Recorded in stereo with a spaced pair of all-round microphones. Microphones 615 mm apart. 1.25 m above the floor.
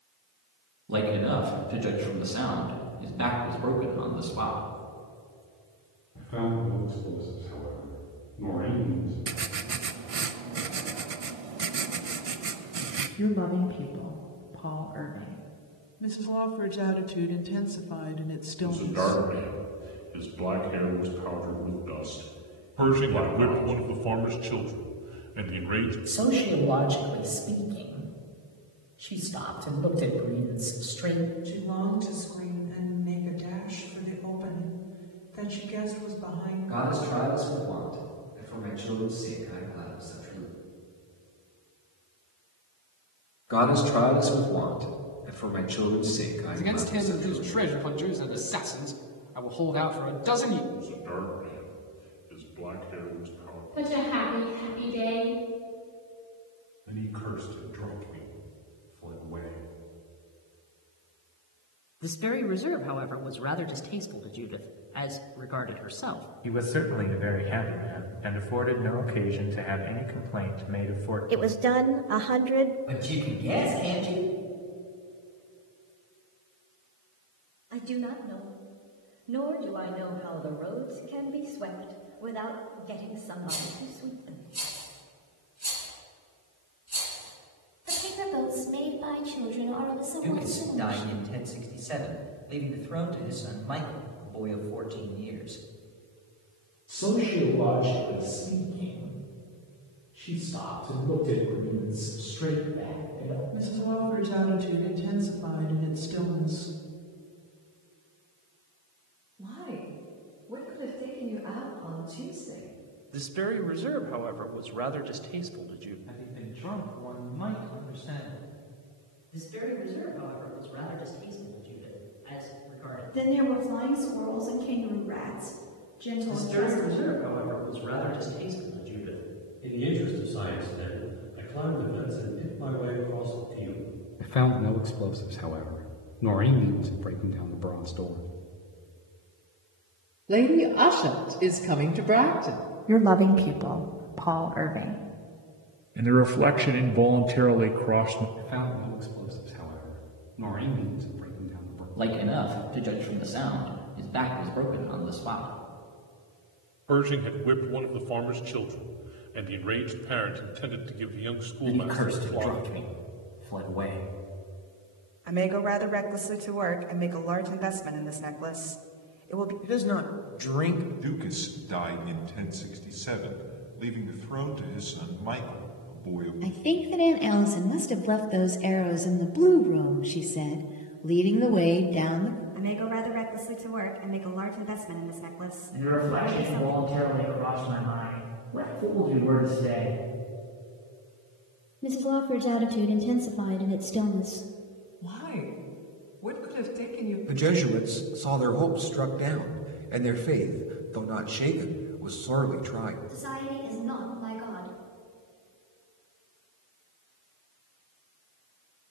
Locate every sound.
0.9 s a man speaking: 30° right (ahead or behind), 2.5 m
6.2 s a man speaking: 35° left (ahead or behind), 3 m
9.3 s writing: 65° right (ahead or behind), 0.7 m
13.2 s a woman speaking: 20° left (ahead or behind), 0.9 m
16.0 s a woman speaking: 45° left (ahead or behind), 0.9 m
18.6 s a man speaking: 75° right (ahead or behind), 1.4 m
22.8 s a man speaking: 55° right (ahead or behind), 1.2 m
26.1 s a man speaking: 65° right (ahead or behind), 2 m
31.4 s a woman speaking: 80° left, 3 m
36.7 s a man speaking: 45° right (ahead or behind), 3 m
43.5 s a man speaking: 75° left (ahead or behind), 1.8 m
46.6 s a man speaking: 35° left (ahead or behind), 1.1 m
50.7 s a man speaking: 25° left (ahead or behind), 2.5 m
53.7 s a woman speaking: 70° left (ahead or behind), 2 m
56.9 s a man speaking: 70° right (ahead or behind), 2.5 m
62.0 s a woman speaking: 30° left (ahead or behind), 0.7 m
66.4 s a man speaking: 50° left (ahead or behind), 1.3 m
71.3 s a woman speaking: 80° right, 0.8 m
72.9 s a man speaking: 75° right (ahead or behind), 5 m
77.7 s a woman speaking: 65° right (ahead or behind), 1.2 m
83.5 s a rattle: 25° right (ahead or behind), 5.5 m
87.9 s a woman speaking: 75° right (ahead or behind), 2 m
90.2 s a man speaking: 85° right, 2.5 m
96.9 s a man speaking: 30° left (ahead or behind), 2.5 m
103.5 s a woman speaking: 55° right (ahead or behind), 2.5 m
109.4 s a woman speaking: 5° right (ahead or behind), 2 m
113.1 s a woman speaking: 85° right, 0.9 m
116.1 s a man speaking: 40° left (ahead or behind), 1.5 m
119.3 s a woman speaking: 75° left (ahead or behind), 5 m
123.1 s a woman speaking: 70° left (ahead or behind), 2.5 m
126.3 s a woman speaking: 70° left (ahead or behind), 4 m
129.6 s a man speaking: 75° left (ahead or behind), 3.5 m
134.2 s a man speaking: 85° left, 0.8 m
140.3 s a woman speaking: 15° right (ahead or behind), 0.7 m
142.9 s a woman speaking: 5° right (ahead or behind), 0.9 m
146.0 s a man speaking: 20° right (ahead or behind), 0.5 m
148.4 s a man speaking: 45° right (ahead or behind), 1.9 m
152.0 s a man speaking: 55° right (ahead or behind), 1.2 m
156.9 s a man speaking: 65° right (ahead or behind), 0.9 m
161.7 s a man speaking: 40° left (ahead or behind), 1.2 m
165.3 s a woman speaking: 80° right, 0.9 m
169.6 s a man speaking: 80° left, 1.0 m
171.0 s a man speaking: 45° right (ahead or behind), 1.2 m
176.4 s a woman speaking: 15° left (ahead or behind), 0.8 m
182.6 s a woman speaking: 30° right (ahead or behind), 0.8 m
185.7 s a man speaking: 75° right (ahead or behind), 2.5 m
191.8 s a woman speaking: 10° left (ahead or behind), 0.8 m
195.0 s a woman speaking: 45° left (ahead or behind), 1.3 m
197.3 s a man speaking: 55° right (ahead or behind), 1.0 m
203.1 s a woman speaking: 20° left (ahead or behind), 3 m